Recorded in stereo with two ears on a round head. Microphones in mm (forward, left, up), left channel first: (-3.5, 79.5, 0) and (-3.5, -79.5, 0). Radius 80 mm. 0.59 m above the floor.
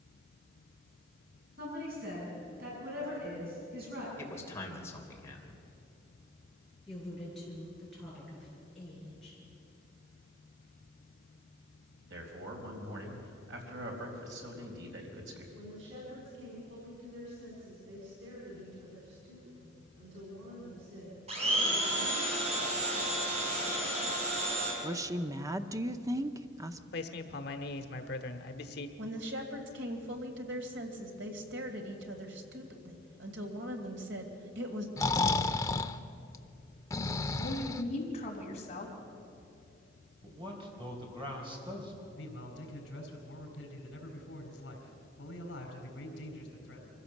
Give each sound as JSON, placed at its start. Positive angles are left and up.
{"t": 1.6, "sound": "a woman speaking", "side_deg": -60, "distance_m": 6.5}
{"t": 4.2, "sound": "a man speaking", "side_deg": 15, "distance_m": 3.0}
{"t": 6.9, "sound": "a woman speaking", "side_deg": 0, "distance_m": 8.5}
{"t": 12.1, "sound": "a man speaking", "side_deg": -70, "distance_m": 4.0}
{"t": 15.5, "sound": "a woman speaking", "side_deg": -80, "distance_m": 4.0}
{"t": 21.3, "sound": "a blender", "side_deg": -40, "distance_m": 4.5}
{"t": 24.8, "sound": "a woman speaking", "side_deg": -20, "distance_m": 0.7}
{"t": 26.9, "sound": "a man speaking", "side_deg": 65, "distance_m": 1.2}
{"t": 29.0, "sound": "a woman speaking", "side_deg": -70, "distance_m": 2.5}
{"t": 35.0, "sound": "snoring", "side_deg": 15, "distance_m": 0.6}
{"t": 37.4, "sound": "a woman speaking", "side_deg": 40, "distance_m": 4.0}
{"t": 40.2, "sound": "a man speaking", "side_deg": -30, "distance_m": 3.5}
{"t": 42.2, "sound": "a man speaking", "side_deg": 70, "distance_m": 4.0}